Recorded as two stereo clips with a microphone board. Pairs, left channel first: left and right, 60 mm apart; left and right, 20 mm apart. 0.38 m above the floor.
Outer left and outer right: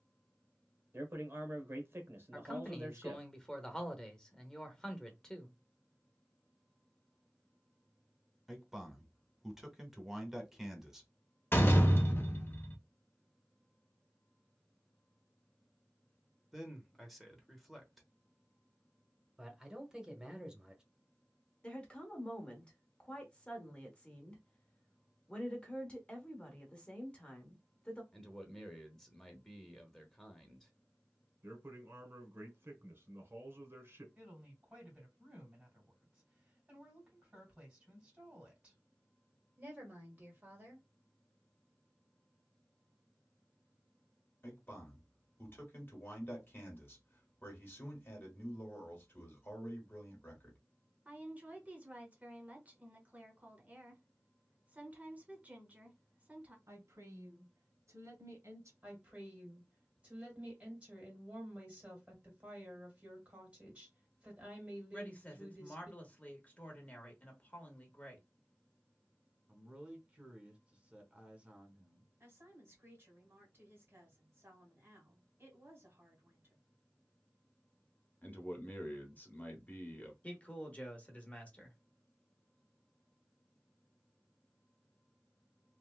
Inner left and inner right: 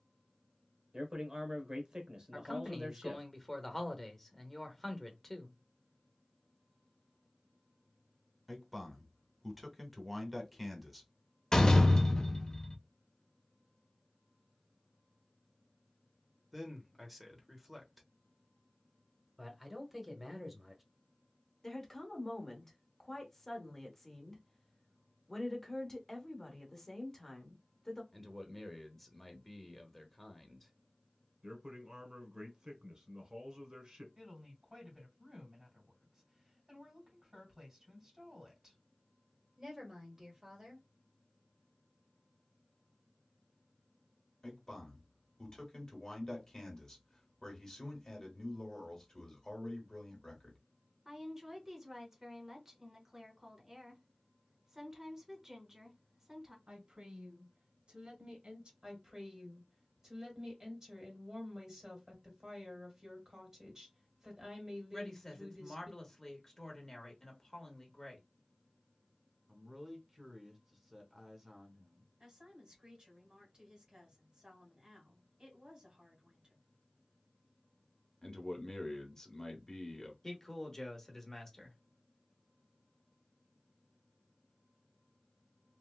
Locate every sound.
0.9 s a man speaking: 40° right (ahead or behind), 1.1 m
2.3 s a man speaking: 10° left (ahead or behind), 0.8 m
8.5 s a man speaking: 5° right (ahead or behind), 0.9 m
11.5 s a door slam: 40° left (ahead or behind), 0.7 m
16.5 s a man speaking: centre (ahead or behind), 0.9 m
19.4 s a man speaking: 10° right (ahead or behind), 0.8 m
21.6 s a woman speaking: 20° left (ahead or behind), 1.0 m
28.1 s a man speaking: 10° left (ahead or behind), 0.8 m
31.4 s a man speaking: 45° right (ahead or behind), 1.2 m
34.1 s a woman speaking: 25° right (ahead or behind), 2.5 m
39.6 s a woman speaking: 30° right (ahead or behind), 1.7 m
44.4 s a man speaking: 35° left (ahead or behind), 1.6 m
51.0 s a woman speaking: 25° right (ahead or behind), 1.0 m
56.7 s a woman speaking: 55° right (ahead or behind), 1.5 m
58.8 s a woman speaking: 25° right (ahead or behind), 2.5 m
64.9 s a woman speaking: 25° left (ahead or behind), 1.1 m
69.5 s a man speaking: 20° right (ahead or behind), 1.1 m
72.2 s a woman speaking: 40° right (ahead or behind), 1.9 m
78.2 s a man speaking: 30° left (ahead or behind), 1.0 m
80.2 s a man speaking: 25° left (ahead or behind), 1.0 m